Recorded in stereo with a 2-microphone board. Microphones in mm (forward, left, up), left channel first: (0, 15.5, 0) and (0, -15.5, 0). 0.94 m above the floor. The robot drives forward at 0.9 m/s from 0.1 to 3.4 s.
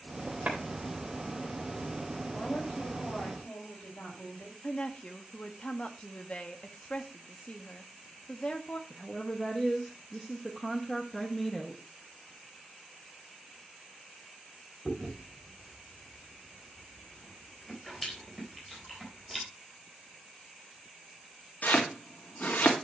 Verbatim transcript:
One or two more came who did not move it. Her nephew, who had come up to Vevey, expressed it to see her. Was therefore, however that is, this is the contract I've made out.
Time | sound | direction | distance
0.5 | a clap | 55° right (ahead or behind) | 3.5 m
2.3 | a woman speaking | 65° left (ahead or behind) | 4.5 m
4.6 | a woman speaking | 40° left (ahead or behind) | 1.5 m
8.9 | a woman speaking | 5° left (ahead or behind) | 1.8 m
14.8 | chewing | centre (ahead or behind) | 3.5 m
21.6 | chopping | 65° left (ahead or behind) | 1.9 m